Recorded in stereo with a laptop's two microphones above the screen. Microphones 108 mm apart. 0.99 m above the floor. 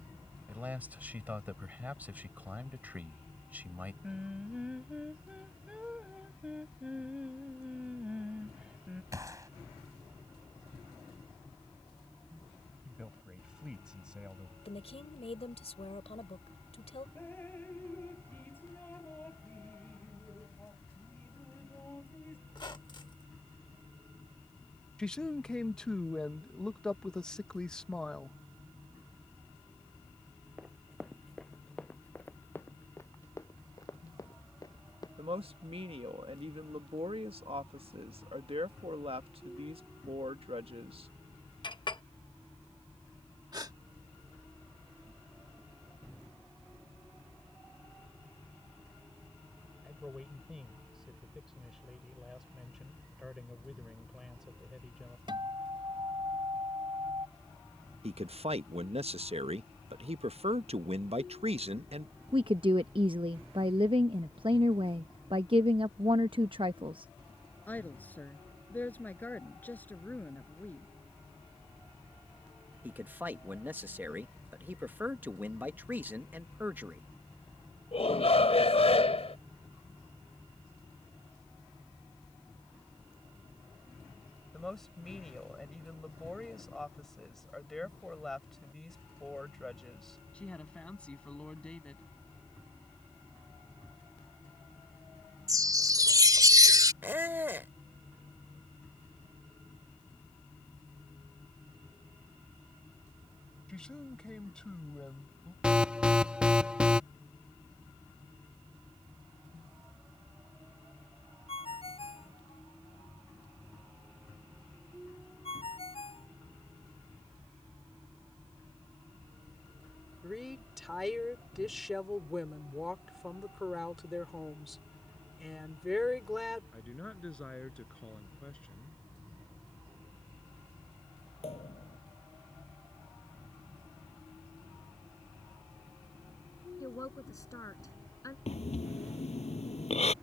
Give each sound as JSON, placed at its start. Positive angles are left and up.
{"t": 0.5, "sound": "a man speaking", "side_deg": -15}
{"t": 4.0, "sound": "singing", "side_deg": -10}
{"t": 9.1, "sound": "a gunshot", "side_deg": -30}
{"t": 12.8, "sound": "a man speaking", "side_deg": -5}
{"t": 14.7, "sound": "a woman speaking", "side_deg": 65}
{"t": 17.1, "sound": "dripping", "side_deg": 20}
{"t": 22.5, "sound": "a squeak", "side_deg": 45}
{"t": 25.0, "sound": "a man speaking", "side_deg": 5}
{"t": 30.6, "sound": "running footsteps", "side_deg": -10}
{"t": 35.2, "sound": "a woman speaking", "side_deg": -60}
{"t": 41.6, "sound": "a clink", "side_deg": 45}
{"t": 43.5, "sound": "a gasp", "side_deg": -40}
{"t": 49.8, "sound": "a man speaking", "side_deg": -5}
{"t": 55.3, "sound": "a guitar", "side_deg": -45}
{"t": 58.0, "sound": "a man speaking", "side_deg": -70}
{"t": 62.3, "sound": "a woman speaking", "side_deg": -50}
{"t": 67.7, "sound": "a woman speaking", "side_deg": 15}
{"t": 72.8, "sound": "a man speaking", "side_deg": -15}
{"t": 77.9, "sound": "a shout", "side_deg": 70}
{"t": 84.5, "sound": "a woman speaking", "side_deg": 5}
{"t": 90.3, "sound": "a woman speaking", "side_deg": 10}
{"t": 95.5, "sound": "a chime", "side_deg": -35}
{"t": 97.0, "sound": "a squeak", "side_deg": -20}
{"t": 103.7, "sound": "a man speaking", "side_deg": 10}
{"t": 105.6, "sound": "an alarm", "side_deg": -10}
{"t": 111.5, "sound": "a ringtone", "side_deg": 65}
{"t": 120.2, "sound": "a woman speaking", "side_deg": 0}
{"t": 126.7, "sound": "a man speaking", "side_deg": 10}
{"t": 131.4, "sound": "a pop", "side_deg": 65}
{"t": 136.8, "sound": "a woman speaking", "side_deg": 30}
{"t": 138.5, "sound": "breathing", "side_deg": 80}